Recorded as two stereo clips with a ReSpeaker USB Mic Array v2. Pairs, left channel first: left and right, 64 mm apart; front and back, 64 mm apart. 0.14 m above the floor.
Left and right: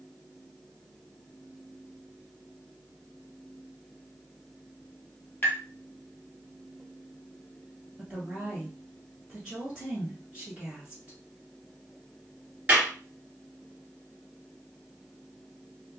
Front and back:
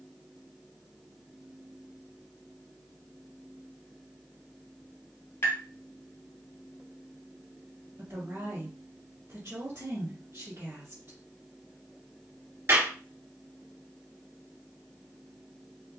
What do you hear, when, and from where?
5.4 s tapping: 40° left, 1.5 m
8.0 s a woman speaking: 160° right, 1.8 m
12.7 s a clap: 150° right, 2 m